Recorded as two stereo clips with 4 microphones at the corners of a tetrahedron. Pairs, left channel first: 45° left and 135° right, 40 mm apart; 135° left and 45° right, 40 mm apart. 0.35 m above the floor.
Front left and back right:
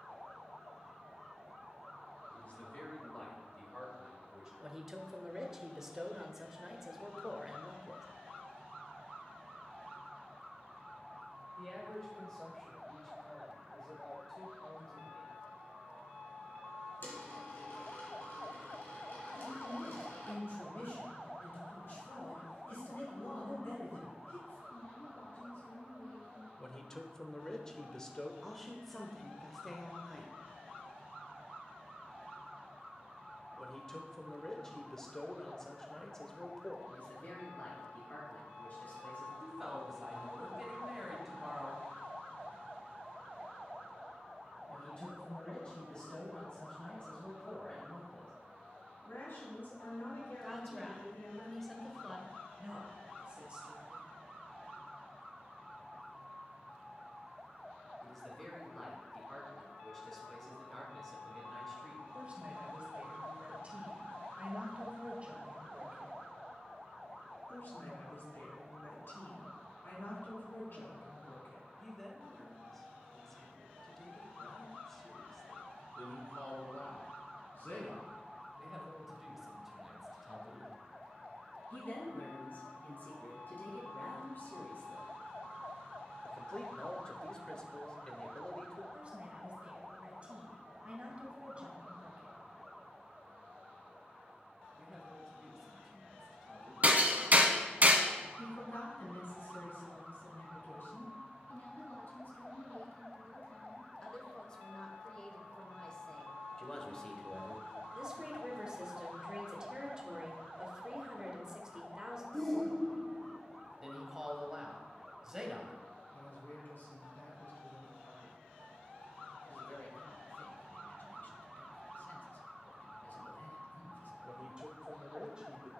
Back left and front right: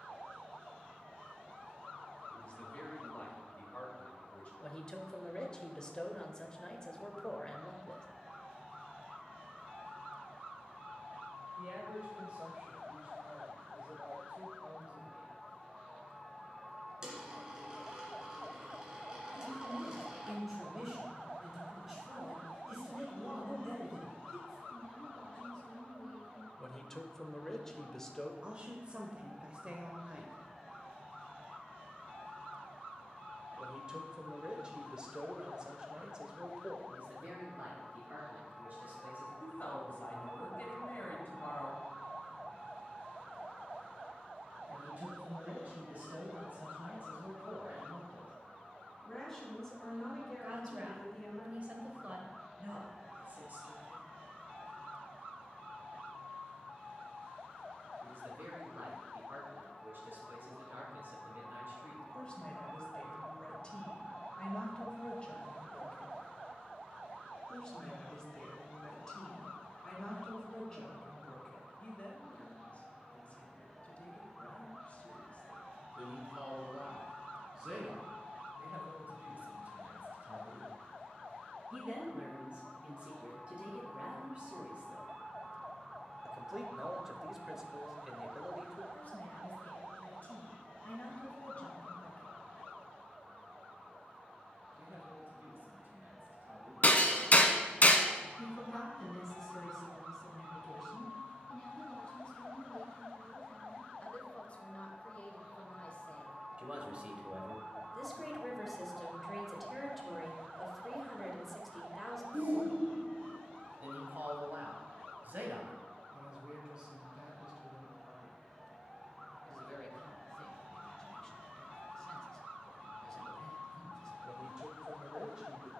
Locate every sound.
2.3 s a man speaking: 80° left, 2.5 m; by 4.5 s 170° left, 1.8 m
4.6 s a man speaking: 165° left, 0.9 m
11.6 s a man speaking: 20° right, 1.2 m
17.0 s a dropped coin: 25° left, 2 m
19.3 s a man speaking: 40° left, 4 m
24.7 s a woman speaking: 55° left, 4 m
26.6 s a man speaking: 90° left, 0.8 m
28.4 s a woman speaking: 40° right, 0.9 m
33.6 s a man speaking: 15° right, 0.9 m
36.9 s a man speaking: straight ahead, 4 m
39.4 s a woman speaking: 140° left, 1.8 m
44.7 s a man speaking: 10° right, 2.5 m
49.0 s a woman speaking: 55° left, 3 m
50.4 s a woman speaking: 40° right, 1.4 m
52.6 s a woman speaking: 80° right, 4 m
58.0 s a man speaking: 35° right, 3 m
62.1 s a woman speaking: 175° right, 2.0 m
67.5 s a woman speaking: 60° left, 3.5 m
71.8 s a woman speaking: 125° left, 1.5 m
76.0 s a man speaking: 30° left, 4 m
78.6 s a man speaking: 55° right, 2.0 m
81.7 s a woman speaking: 15° left, 3 m
86.2 s a man speaking: 20° left, 1.0 m
88.9 s a woman speaking: 170° left, 2.5 m
94.8 s a man speaking: 50° right, 3.5 m
96.8 s hammering: straight behind, 0.8 m
98.4 s a woman speaking: 45° left, 3 m
101.5 s a woman speaking: 75° left, 3 m
104.0 s a woman speaking: 105° left, 1.2 m
106.6 s a man speaking: 10° right, 1.2 m
108.0 s a woman speaking: 140° right, 1.2 m
112.3 s a shout: 35° right, 1.6 m
113.8 s a man speaking: 65° right, 1.6 m
116.1 s a man speaking: 20° left, 3 m
119.4 s a man speaking: 60° left, 1.8 m
124.2 s a man speaking: 90° right, 1.0 m